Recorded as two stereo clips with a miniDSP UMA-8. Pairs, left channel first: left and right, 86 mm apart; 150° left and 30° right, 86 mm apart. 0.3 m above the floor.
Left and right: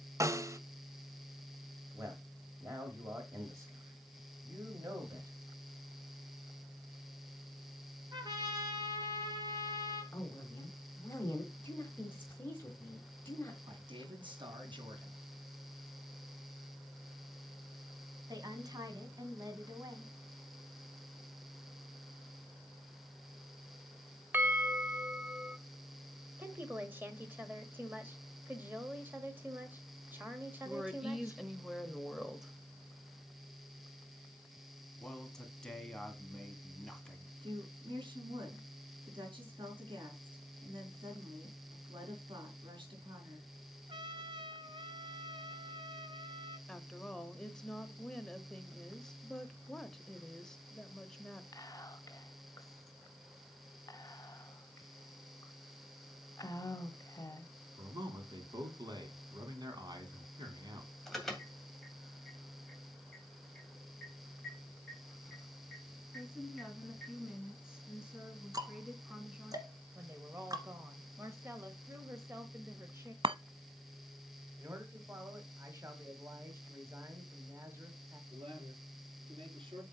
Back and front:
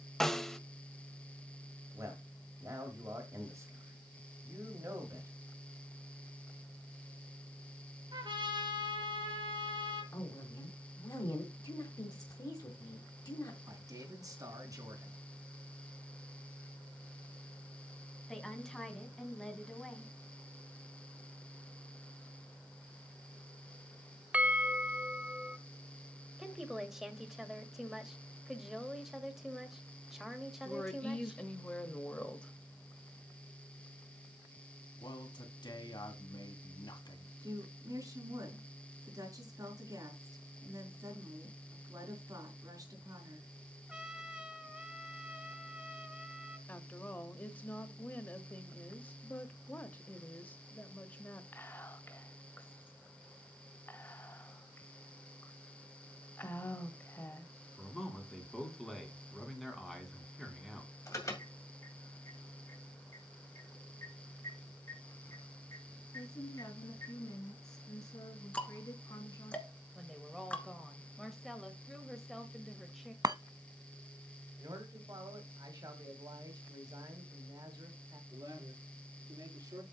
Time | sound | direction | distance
0.2 | a snare drum | 125° right | 0.5 m
1.9 | a man speaking | 65° right | 1.9 m
8.1 | a trumpet | 55° right | 4.5 m
10.1 | a woman speaking | 145° left | 1.5 m
13.7 | a man speaking | 75° right | 3 m
18.3 | a woman speaking | 125° right | 1.9 m
24.3 | a bell | 80° right | 0.6 m
26.4 | a woman speaking | 115° right | 1.6 m
30.6 | a woman speaking | 170° right | 0.9 m
35.0 | a man speaking | 170° left | 2 m
37.4 | a woman speaking | 75° right | 4 m
43.9 | a trumpet | 110° right | 0.9 m
46.7 | a woman speaking | 165° left | 1.0 m
51.5 | whispering | 105° left | 1.1 m
57.8 | a man speaking | 125° right | 2.5 m
61.1 | an alarm | 175° left | 2.5 m
66.1 | a woman speaking | 170° right | 3 m
68.5 | ticking | 135° right | 1.4 m
70.0 | a woman speaking | 120° right | 1.0 m
73.2 | a chime | 70° right | 0.5 m
74.6 | a man speaking | 40° right | 1.7 m
78.3 | a man speaking | 70° right | 4.5 m